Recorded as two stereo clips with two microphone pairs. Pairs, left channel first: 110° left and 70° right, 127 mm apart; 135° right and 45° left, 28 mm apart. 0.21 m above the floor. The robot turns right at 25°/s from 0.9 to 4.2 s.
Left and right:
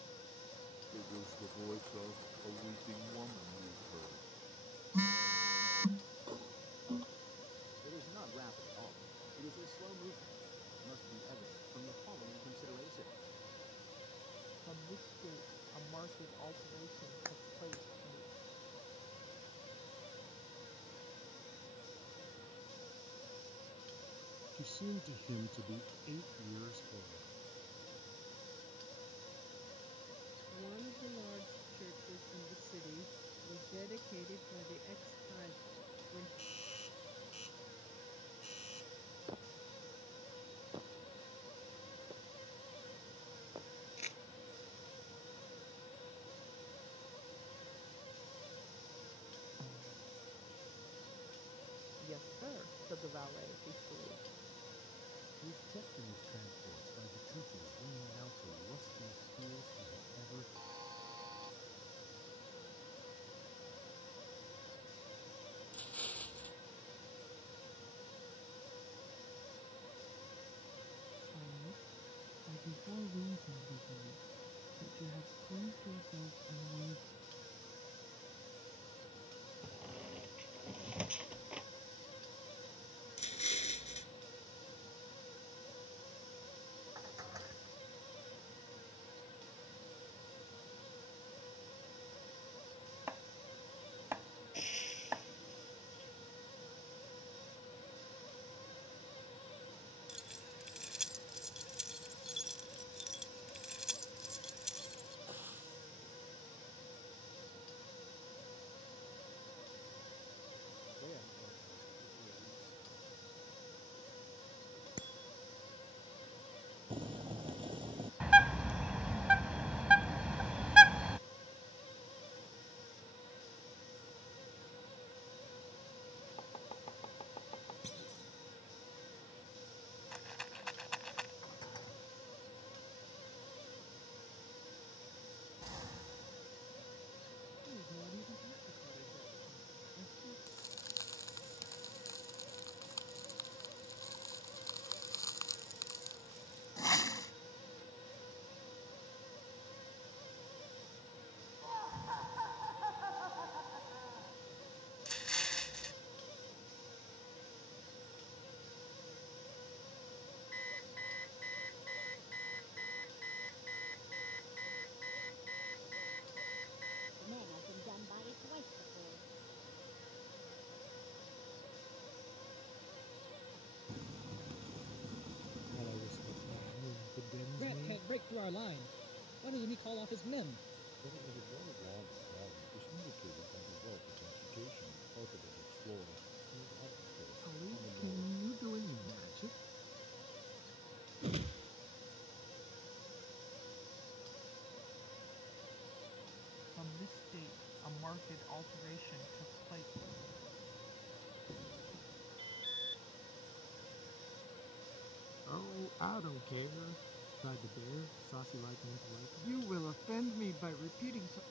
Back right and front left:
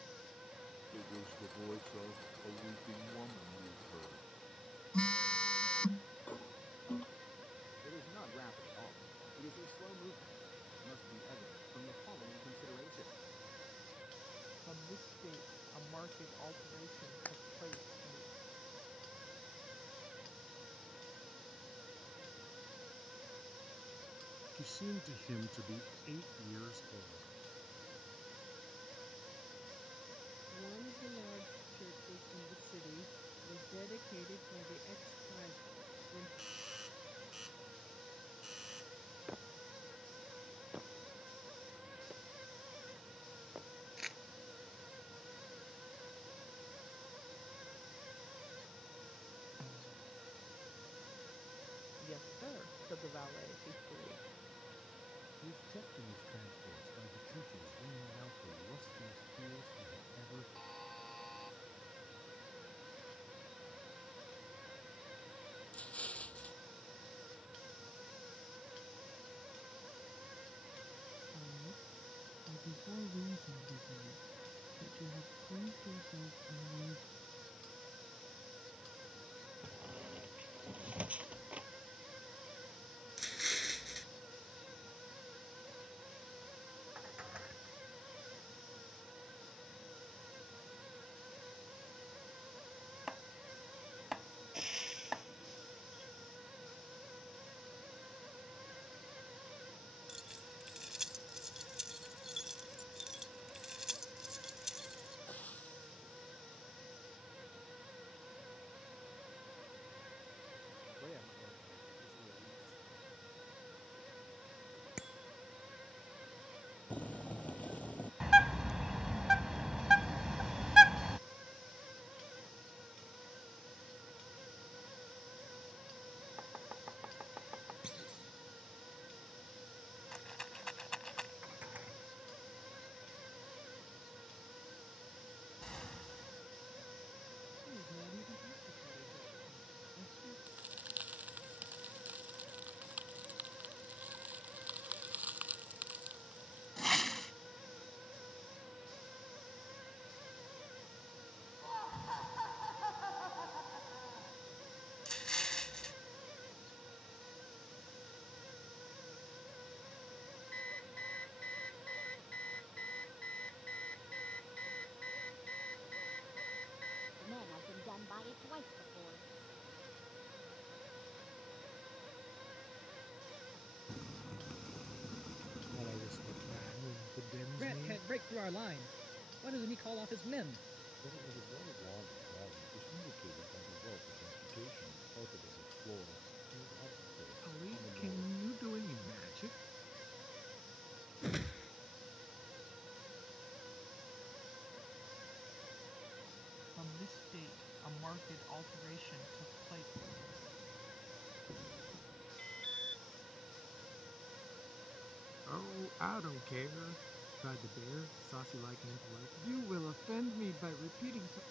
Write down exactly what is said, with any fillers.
It was the voice of a weeping woman you heard. It is not rapid at all. It is a slow movement, as must be evident from the following considerations. From this date, a marked alteration took place in its He seemed to him to be eight years old. One of the large churches in the city was dedicated by the ex-Kaiser when Yes, sir, said the valet hastily. He was checked in his transports by the churches bringing out the rustiest tools he had ever Child, as before reason began, that you have proved yourself unworthy. Voy a matar his release. He is not even at the cottage at the time. I still The man has been done by it twice before. While I was still flying in the den's Grant name, can't break through our line. Why doesn't he call off his men? That it was a well-wadded body is indicated by the wealth of vegetation that carpeted its floor and was obfuscate Tully, on the can north. You do any magic? From this date, a marked alteration took place. Oh, I don't care, cried the bear, saucy-like and impolitely. You will offend me by repeating so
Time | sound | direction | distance
0.9 | a man speaking | 165° left | ?
4.9 | a phone buzzing | 135° right | ?
6.3 | a toilet flushing | 120° right | ?
7.8 | a man speaking | 130° right | ?
14.7 | a woman speaking | 160° left | ?
17.2 | a clap | 145° right | ?
24.6 | a man speaking | 40° right | ?
30.5 | a woman speaking | 145° right | ?
36.4 | a doorbell | 115° left | ?
39.3 | footsteps | 20° right | ?
44.0 | crumpling | 125° left | ?
49.6 | a snare drum | 20° right | ?
52.0 | a woman speaking | 135° right | ?
55.4 | a man speaking | 170° left | ?
60.5 | a buzzer | 65° right | ?
65.7 | an explosion | 175° right | ?
71.2 | a woman speaking | 10° right | ?
79.6 | a squeak | 10° left | ?
83.2 | an explosion | 130° left | ?
87.0 | dishes clattering | 10° right | ?
93.1 | chopping | 20° right | ?
94.5 | frying | 115° left | ?
100.1 | keys jangling | 10° left | ?
105.3 | frying | 145° right | ?
111.0 | a man speaking | 125° left | ?
115.0 | a bicycle bell | 20° right | ?
116.9 | boiling | 115° right | ?
118.2 | a bird | 5° left | ?
126.4 | chopping | 75° left | ?
127.8 | a clunk | 95° left | ?
130.1 | a rattle | 170° right | ?
131.4 | dishes clattering | 55° left | ?
135.6 | an explosion | 100° right | ?
137.7 | a woman speaking | 175° left | ?
140.5 | a crack | 45° left | ?
146.8 | a whoosh | 145° left | ?
151.6 | laughter | 100° right | ?
155.1 | an explosion | 175° right | ?
160.5 | an alarm clock | 175° right | ?
167.2 | a woman speaking | 65° right | ?
173.9 | boiling | 75° right | ?
175.7 | a man speaking | 135° left | ?
177.6 | a man speaking | 75° left | ?
181.0 | a man speaking | 100° right | ?
187.4 | a man speaking | 30° right | ?
191.2 | a whoosh | 40° right | ?
196.8 | a woman speaking | 155° left | ?
199.9 | footsteps | 5° left | ?
202.4 | an alarm | 95° right | ?
205.5 | a man speaking | 110° left | ?
209.4 | a woman speaking | 30° left | ?